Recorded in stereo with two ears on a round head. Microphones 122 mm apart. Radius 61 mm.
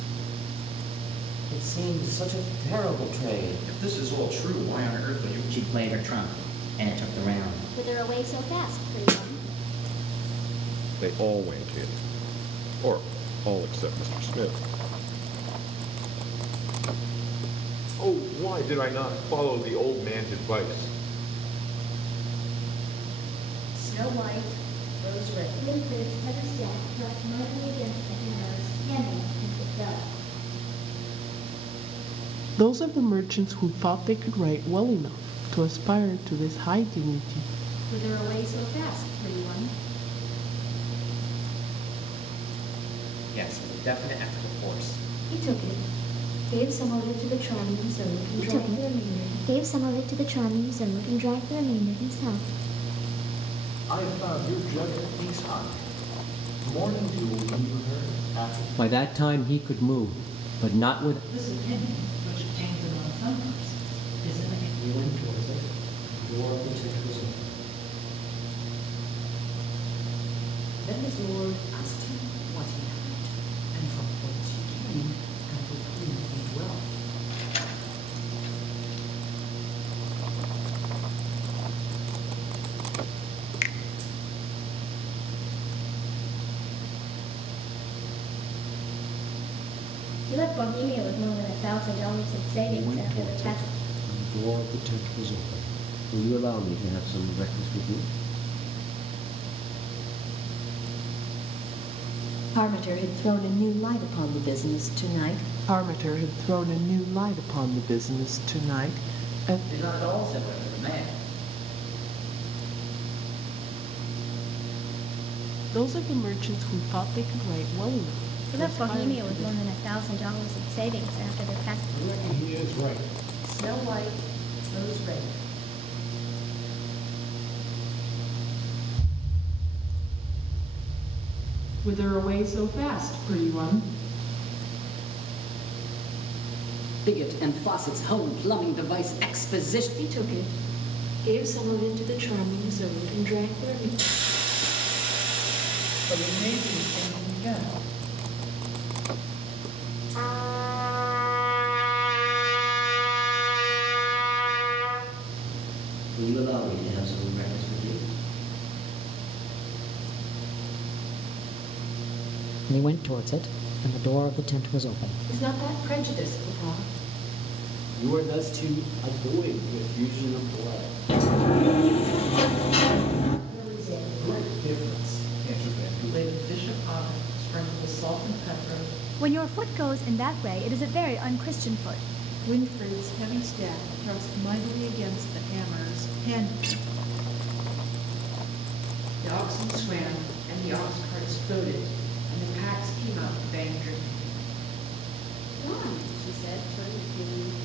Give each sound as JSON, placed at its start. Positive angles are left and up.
{"t": 1.5, "sound": "a man speaking", "side_deg": -15, "distance_m": 3.5}
{"t": 3.7, "sound": "a man speaking", "side_deg": -85, "distance_m": 4.5}
{"t": 5.5, "sound": "a man speaking", "side_deg": -60, "distance_m": 2.0}
{"t": 7.8, "sound": "a woman speaking", "side_deg": 45, "distance_m": 1.7}
{"t": 9.1, "sound": "a snare drum", "side_deg": -15, "distance_m": 0.8}
{"t": 11.0, "sound": "a man speaking", "side_deg": -50, "distance_m": 0.6}
{"t": 18.0, "sound": "a man speaking", "side_deg": 15, "distance_m": 2.5}
{"t": 23.8, "sound": "a woman speaking", "side_deg": -70, "distance_m": 4.5}
{"t": 25.6, "sound": "a woman speaking", "side_deg": -65, "distance_m": 7.0}
{"t": 32.6, "sound": "a woman speaking", "side_deg": -30, "distance_m": 0.5}
{"t": 37.9, "sound": "a woman speaking", "side_deg": 80, "distance_m": 4.0}
{"t": 43.3, "sound": "a man speaking", "side_deg": 80, "distance_m": 3.0}
{"t": 45.3, "sound": "a woman speaking", "side_deg": 15, "distance_m": 3.5}
{"t": 48.4, "sound": "a woman speaking", "side_deg": -20, "distance_m": 1.0}
{"t": 53.9, "sound": "a man speaking", "side_deg": 20, "distance_m": 7.5}
{"t": 58.8, "sound": "a man speaking", "side_deg": 30, "distance_m": 0.6}
{"t": 61.3, "sound": "a woman speaking", "side_deg": -70, "distance_m": 7.5}
{"t": 64.8, "sound": "a man speaking", "side_deg": -75, "distance_m": 10.0}
{"t": 70.8, "sound": "a woman speaking", "side_deg": 15, "distance_m": 2.5}
{"t": 77.3, "sound": "keys jangling", "side_deg": 45, "distance_m": 2.5}
{"t": 83.6, "sound": "a finger snap", "side_deg": 55, "distance_m": 0.6}
{"t": 90.3, "sound": "a woman speaking", "side_deg": 10, "distance_m": 7.5}
{"t": 92.7, "sound": "a man speaking", "side_deg": -40, "distance_m": 1.6}
{"t": 96.1, "sound": "a man speaking", "side_deg": 30, "distance_m": 1.0}
{"t": 102.5, "sound": "a woman speaking", "side_deg": 45, "distance_m": 1.6}
{"t": 105.7, "sound": "a woman speaking", "side_deg": -20, "distance_m": 0.8}
{"t": 109.7, "sound": "a man speaking", "side_deg": -60, "distance_m": 9.5}
{"t": 115.7, "sound": "a woman speaking", "side_deg": 0, "distance_m": 0.9}
{"t": 118.5, "sound": "a woman speaking", "side_deg": -5, "distance_m": 1.1}
{"t": 121.9, "sound": "a man speaking", "side_deg": 60, "distance_m": 4.0}
{"t": 123.4, "sound": "a woman speaking", "side_deg": -20, "distance_m": 5.0}
{"t": 129.0, "sound": "an explosion", "side_deg": -70, "distance_m": 4.0}
{"t": 131.8, "sound": "a woman speaking", "side_deg": -5, "distance_m": 6.5}
{"t": 137.1, "sound": "a man speaking", "side_deg": 65, "distance_m": 1.9}
{"t": 140.0, "sound": "a woman speaking", "side_deg": -65, "distance_m": 3.0}
{"t": 144.0, "sound": "a hiss", "side_deg": -40, "distance_m": 3.0}
{"t": 146.1, "sound": "a woman speaking", "side_deg": 10, "distance_m": 9.5}
{"t": 150.2, "sound": "a trumpet", "side_deg": -5, "distance_m": 7.5}
{"t": 156.2, "sound": "a man speaking", "side_deg": -65, "distance_m": 8.5}
{"t": 162.7, "sound": "a man speaking", "side_deg": 40, "distance_m": 0.5}
{"t": 165.3, "sound": "a woman speaking", "side_deg": 15, "distance_m": 3.0}
{"t": 168.0, "sound": "a man speaking", "side_deg": -30, "distance_m": 2.5}
{"t": 171.1, "sound": "a sliding door", "side_deg": 45, "distance_m": 0.8}
{"t": 173.5, "sound": "a man speaking", "side_deg": -50, "distance_m": 4.0}
{"t": 176.1, "sound": "a woman speaking", "side_deg": -70, "distance_m": 8.5}
{"t": 179.2, "sound": "a woman speaking", "side_deg": -20, "distance_m": 0.6}
{"t": 182.5, "sound": "a woman speaking", "side_deg": -55, "distance_m": 1.2}
{"t": 186.6, "sound": "a guitar", "side_deg": -65, "distance_m": 1.2}
{"t": 189.2, "sound": "a woman speaking", "side_deg": -80, "distance_m": 9.5}
{"t": 195.6, "sound": "a woman speaking", "side_deg": 40, "distance_m": 3.5}